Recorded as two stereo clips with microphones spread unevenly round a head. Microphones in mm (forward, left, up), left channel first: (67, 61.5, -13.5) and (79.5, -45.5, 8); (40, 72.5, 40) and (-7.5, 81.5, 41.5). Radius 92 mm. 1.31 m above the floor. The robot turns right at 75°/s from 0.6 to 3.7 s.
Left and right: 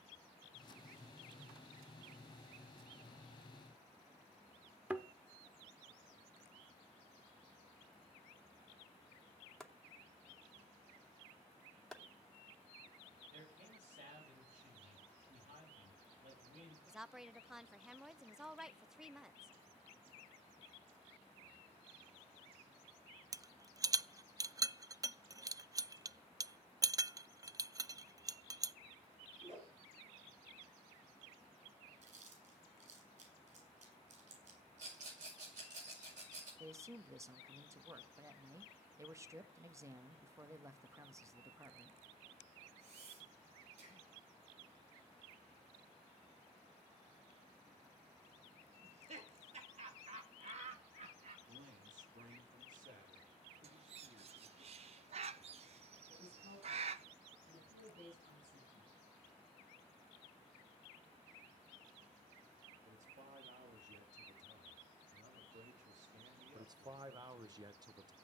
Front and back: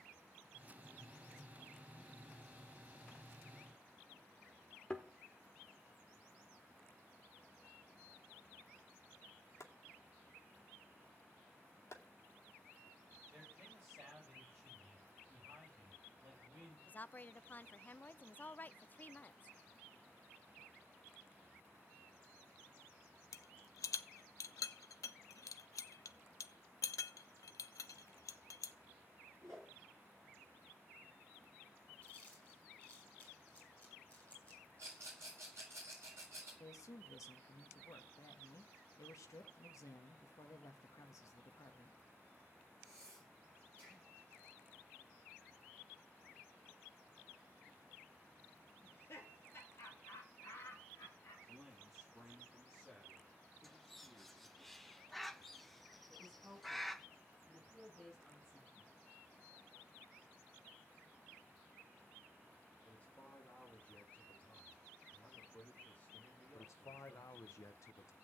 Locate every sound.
4.9 s a thud: 75° right, 1.0 m
9.6 s chopping: 10° left, 2.5 m
13.3 s a man speaking: 120° right, 8 m
16.9 s a woman speaking: 15° left, 0.6 m
23.3 s a rattle: 25° right, 0.5 m
29.4 s a whoosh: 135° right, 7.5 m
32.0 s chewing: 90° right, 7 m
34.8 s a rattle: 130° right, 5 m
36.6 s a man speaking: 20° right, 1.4 m
42.8 s breathing: 115° right, 5.5 m
48.8 s laughter: 65° right, 2.5 m
51.5 s a man speaking: 105° right, 3.5 m
53.6 s a bird: 95° right, 0.6 m
56.1 s a woman speaking: 110° right, 9.5 m
62.9 s a man speaking: 80° right, 3 m
66.5 s a man speaking: 25° right, 1.1 m